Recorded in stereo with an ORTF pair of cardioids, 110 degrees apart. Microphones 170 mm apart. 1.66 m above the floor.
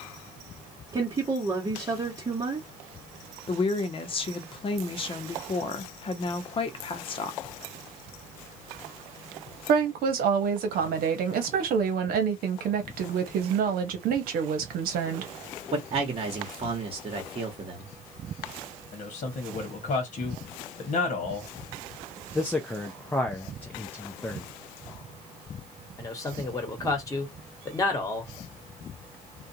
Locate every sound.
0.9 s a woman speaking: 30° right, 1.2 m
3.5 s a woman speaking: 35° left, 0.9 m
9.7 s a woman speaking: 65° right, 1.0 m
15.7 s a man speaking: 35° right, 1.3 m
18.9 s a man speaking: 45° left, 1.2 m
22.4 s a man speaking: 10° left, 0.6 m
26.0 s a man speaking: 20° left, 1.4 m